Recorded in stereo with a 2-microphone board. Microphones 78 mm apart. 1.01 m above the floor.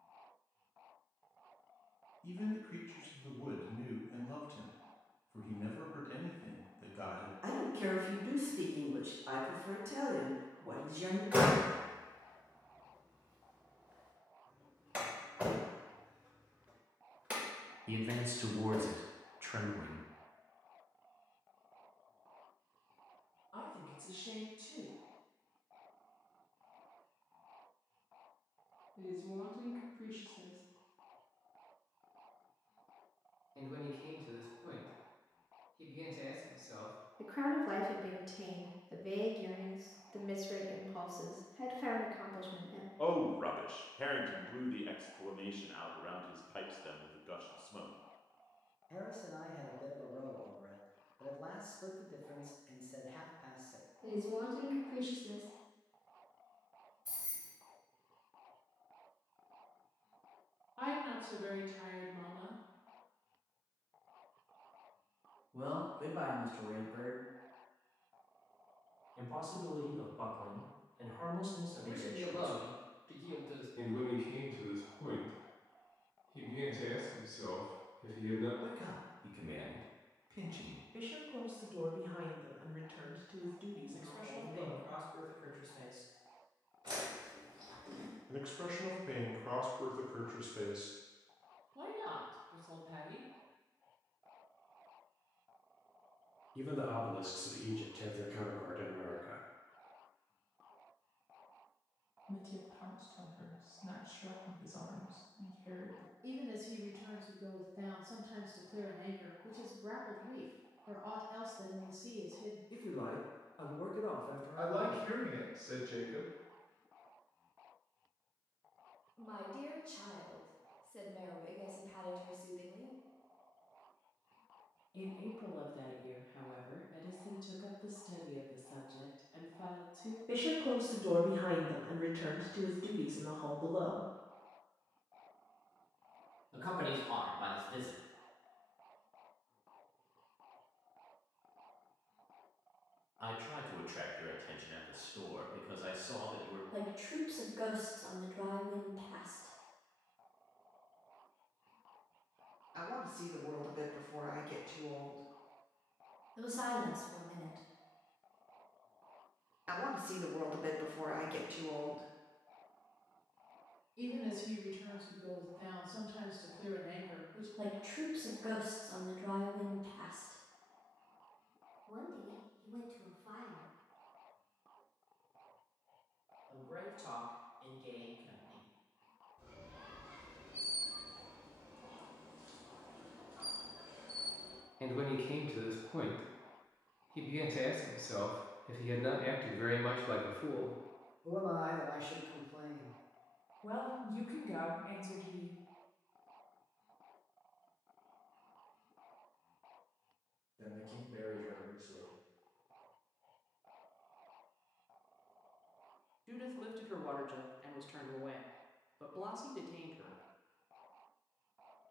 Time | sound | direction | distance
2.2 | a man speaking | 30° left (ahead or behind) | 0.6 m
7.4 | a woman speaking | 35° right (ahead or behind) | 0.8 m
11.3 | a door slam | 20° right (ahead or behind) | 0.7 m
17.9 | a man speaking | 30° right (ahead or behind) | 0.5 m
23.5 | a woman speaking | 75° left (ahead or behind) | 1.2 m
29.0 | a woman speaking | 20° left (ahead or behind) | 0.8 m
33.5 | a man speaking | 65° right (ahead or behind) | 1.4 m
37.2 | a woman speaking | centre (ahead or behind) | 0.8 m
43.0 | a man speaking | 15° left (ahead or behind) | 0.5 m
48.9 | a man speaking | 15° left (ahead or behind) | 0.7 m
54.0 | a woman speaking | 60° right (ahead or behind) | 1.2 m
57.0 | keys jangling | 85° right | 1.7 m
60.8 | a woman speaking | 20° right (ahead or behind) | 0.7 m
65.5 | a man speaking | 30° right (ahead or behind) | 1.1 m
69.2 | a man speaking | 5° right (ahead or behind) | 1.5 m
71.8 | a man speaking | 30° left (ahead or behind) | 0.6 m
73.8 | a man speaking | 60° left (ahead or behind) | 1.3 m
78.6 | a man speaking | 55° right (ahead or behind) | 1.0 m
80.9 | a woman speaking | 20° right (ahead or behind) | 0.7 m
83.9 | a man speaking | 75° right (ahead or behind) | 1.7 m
86.8 | chewing | 85° right | 1.6 m
88.3 | a man speaking | 10° right (ahead or behind) | 0.7 m
91.8 | a woman speaking | 55° right (ahead or behind) | 0.8 m
96.5 | a man speaking | centre (ahead or behind) | 0.7 m
102.3 | a woman speaking | 35° left (ahead or behind) | 1.2 m
106.2 | a woman speaking | 35° right (ahead or behind) | 0.5 m
112.7 | a man speaking | 75° left (ahead or behind) | 0.7 m
114.6 | a woman speaking | 50° right (ahead or behind) | 1.3 m
119.2 | a woman speaking | 15° left (ahead or behind) | 0.8 m
124.9 | a woman speaking | 75° left (ahead or behind) | 0.8 m
130.3 | a woman speaking | 35° right (ahead or behind) | 0.5 m
136.5 | a man speaking | 65° right (ahead or behind) | 1.8 m
143.2 | a man speaking | 30° right (ahead or behind) | 0.9 m
146.7 | a woman speaking | 45° right (ahead or behind) | 1.4 m
152.7 | a woman speaking | 70° right (ahead or behind) | 1.9 m
156.4 | a woman speaking | 10° right (ahead or behind) | 1.1 m
159.7 | a woman speaking | 20° right (ahead or behind) | 0.6 m
164.0 | a woman speaking | 75° right (ahead or behind) | 1.8 m
167.6 | a woman speaking | 55° right (ahead or behind) | 1.1 m
171.9 | a woman speaking | 70° right (ahead or behind) | 1.9 m
176.5 | a woman speaking | 10° right (ahead or behind) | 1.4 m
179.4 | a squeak | 25° right (ahead or behind) | 0.9 m
184.8 | a man speaking | 20° left (ahead or behind) | 0.5 m
191.2 | a man speaking | 55° right (ahead or behind) | 1.4 m
193.6 | a woman speaking | 40° left (ahead or behind) | 0.7 m
200.6 | a man speaking | 55° right (ahead or behind) | 0.9 m
206.3 | a woman speaking | centre (ahead or behind) | 0.6 m